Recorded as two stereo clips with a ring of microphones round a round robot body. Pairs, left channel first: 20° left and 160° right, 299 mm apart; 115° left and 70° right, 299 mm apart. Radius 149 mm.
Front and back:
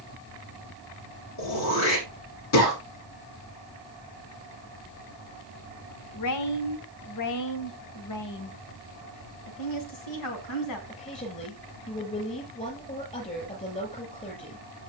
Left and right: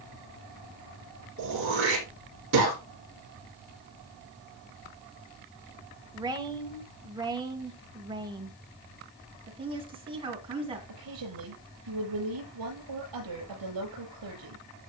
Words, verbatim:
Rain, rain, rain. The thing is to see how it comes out occasionally. He would relieve one or other of the local clergy.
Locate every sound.
1.4 s throat clearing: 15° right, 8 m
6.1 s a woman speaking: 10° left, 1.6 m
9.5 s a woman speaking: 5° left, 2.5 m
10.9 s a woman speaking: 45° right, 8 m